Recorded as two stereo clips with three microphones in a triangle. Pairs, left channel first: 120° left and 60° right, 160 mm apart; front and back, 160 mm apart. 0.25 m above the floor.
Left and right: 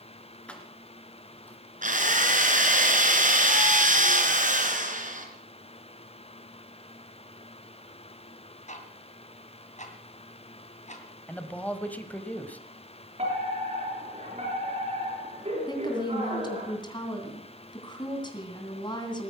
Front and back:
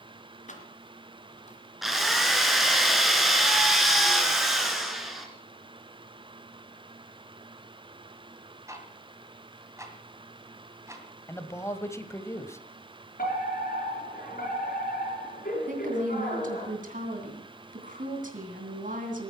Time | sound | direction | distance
0.5 | keys jangling | 40° left | 2.5 m
1.8 | a drill | 90° right | 2.5 m
8.7 | ticking | 115° left | 2.5 m
11.3 | a man speaking | 50° left | 1.4 m
13.2 | a fire alarm | 15° right | 6 m
15.7 | a woman speaking | 175° left | 2.5 m